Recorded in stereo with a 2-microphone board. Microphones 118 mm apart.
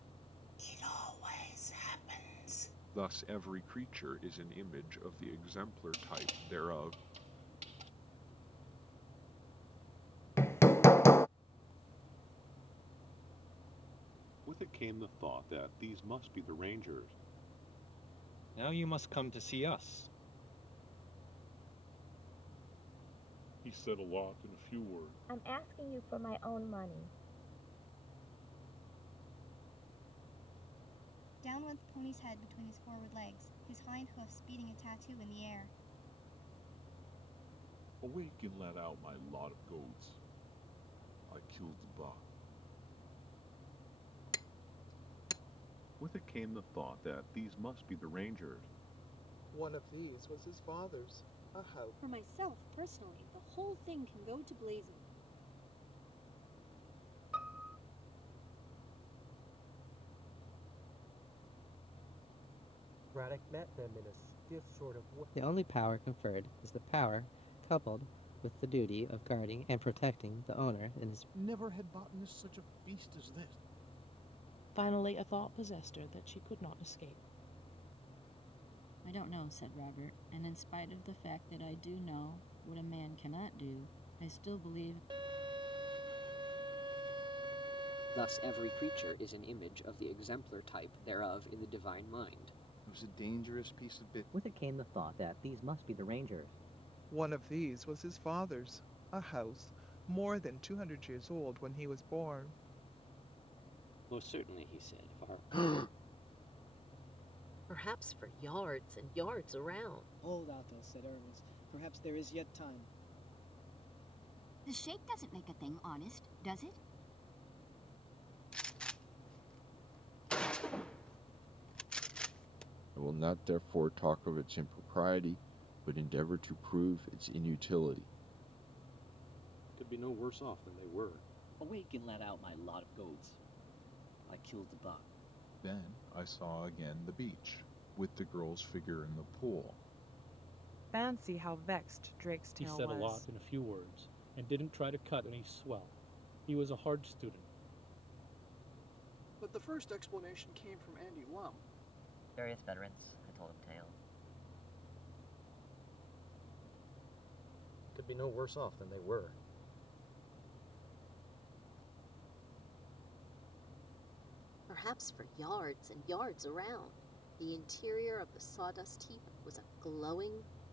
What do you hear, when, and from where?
0.6 s whispering: 75° left (ahead or behind)
2.9 s a man speaking: 10° right (ahead or behind)
5.9 s crushing: 75° right (ahead or behind)
10.4 s hammering: 20° left (ahead or behind)
14.5 s a man speaking: 80° right
18.6 s a man speaking: 75° left (ahead or behind)
23.6 s a man speaking: 85° left
25.3 s a woman speaking: 15° left (ahead or behind)
31.4 s a woman speaking: 80° left
38.0 s a man speaking: 50° right (ahead or behind)
44.3 s hammering: 30° left (ahead or behind)
46.0 s a man speaking: 5° left (ahead or behind)
49.5 s a woman speaking: 45° left (ahead or behind)
52.0 s a woman speaking: 75° right (ahead or behind)
57.3 s a piano: 10° right (ahead or behind)
63.1 s a man speaking: 25° right (ahead or behind)
65.3 s a man speaking: 65° left (ahead or behind)
71.3 s a man speaking: 45° right (ahead or behind)
74.8 s a woman speaking: 75° left (ahead or behind)
79.0 s a woman speaking: 70° left (ahead or behind)
85.1 s a violin: 40° right (ahead or behind)
88.1 s a man speaking: 50° left (ahead or behind)
92.9 s a man speaking: 40° left (ahead or behind)
94.3 s a man speaking: 60° right (ahead or behind)
97.1 s a woman speaking: 5° right (ahead or behind)
104.1 s a man speaking: 85° left
105.5 s a gasp: 45° left (ahead or behind)
107.7 s a woman speaking: 10° left (ahead or behind)
110.2 s a man speaking: 75° left (ahead or behind)
114.7 s a woman speaking: 5° left (ahead or behind)
118.5 s a gunshot: 10° left (ahead or behind)
123.0 s a man speaking: 45° right (ahead or behind)
129.7 s a man speaking: 55° left (ahead or behind)
131.6 s a man speaking: 70° left (ahead or behind)
135.6 s a man speaking: 35° left (ahead or behind)
140.9 s a woman speaking: 25° right (ahead or behind)
142.6 s a man speaking: 65° right (ahead or behind)
149.4 s a woman speaking: 5° right (ahead or behind)
152.4 s a man speaking: 10° left (ahead or behind)
157.9 s a man speaking: 40° left (ahead or behind)
164.7 s a woman speaking: 35° left (ahead or behind)